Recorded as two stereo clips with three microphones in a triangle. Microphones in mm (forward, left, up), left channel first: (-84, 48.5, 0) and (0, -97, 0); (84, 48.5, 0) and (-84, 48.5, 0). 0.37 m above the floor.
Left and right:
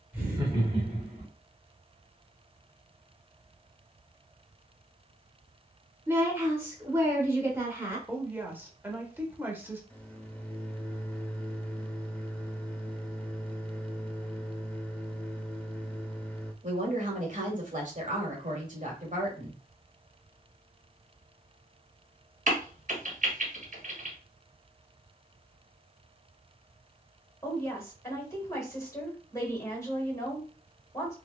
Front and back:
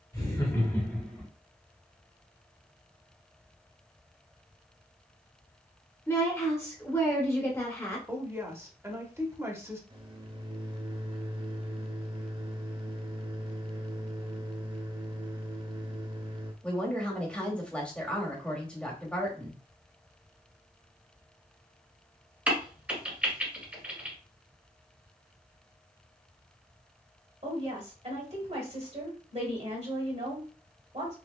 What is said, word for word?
May I ask, where did you get that hat? We wonder how many kinds of flesh there are, according to Doctor Barton. Oh, yes, and I think my sister, Lady Angela, you know, wants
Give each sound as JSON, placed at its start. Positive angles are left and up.
{"t": 0.1, "sound": "laughter", "azimuth_deg": 0, "distance_m": 0.9}
{"t": 6.1, "sound": "a woman speaking", "azimuth_deg": -30, "distance_m": 0.9}
{"t": 8.1, "sound": "a woman speaking", "azimuth_deg": -125, "distance_m": 0.9}
{"t": 9.9, "sound": "a microwave", "azimuth_deg": -170, "distance_m": 0.6}
{"t": 16.6, "sound": "a woman speaking", "azimuth_deg": -80, "distance_m": 1.4}
{"t": 22.5, "sound": "a crack", "azimuth_deg": -100, "distance_m": 1.3}
{"t": 27.4, "sound": "a woman speaking", "azimuth_deg": 180, "distance_m": 1.7}